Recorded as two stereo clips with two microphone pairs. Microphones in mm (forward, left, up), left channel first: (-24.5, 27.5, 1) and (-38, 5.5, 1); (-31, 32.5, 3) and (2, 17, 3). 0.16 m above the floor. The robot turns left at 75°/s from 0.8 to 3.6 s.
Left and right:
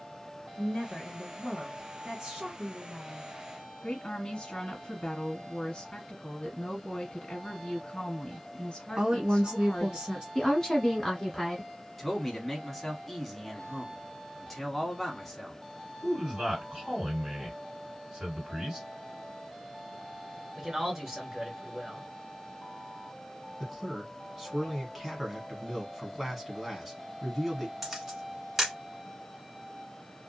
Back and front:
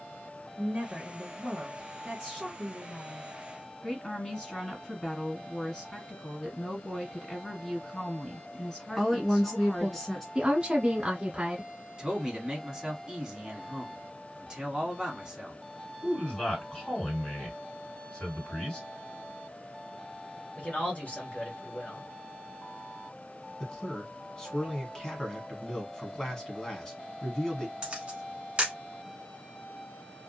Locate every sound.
0.6 s a woman speaking: 30° left, 1.9 m; by 3.3 s 155° right, 1.9 m
3.8 s a woman speaking: 85° left, 1.2 m
9.0 s a woman speaking: 125° right, 1.4 m
10.3 s a woman speaking: straight ahead, 1.1 m
12.0 s a man speaking: 30° right, 1.0 m
16.0 s a man speaking: 145° right, 2.5 m
20.6 s a man speaking: 175° left, 1.9 m
23.6 s a man speaking: straight behind, 1.0 m
27.8 s a camera shutter: 60° right, 1.1 m